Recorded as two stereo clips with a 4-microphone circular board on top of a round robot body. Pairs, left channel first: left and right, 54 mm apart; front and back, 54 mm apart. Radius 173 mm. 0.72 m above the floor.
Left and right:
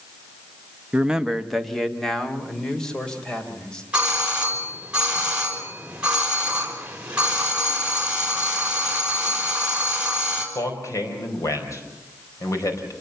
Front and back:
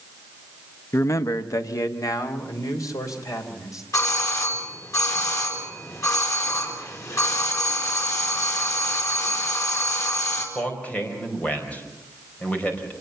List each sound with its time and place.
0.9 s a man speaking: 25° right, 0.9 m; by 3.8 s 15° left, 4.5 m
3.9 s a doorbell: 20° right, 5.5 m
10.6 s a man speaking: 65° left, 4.5 m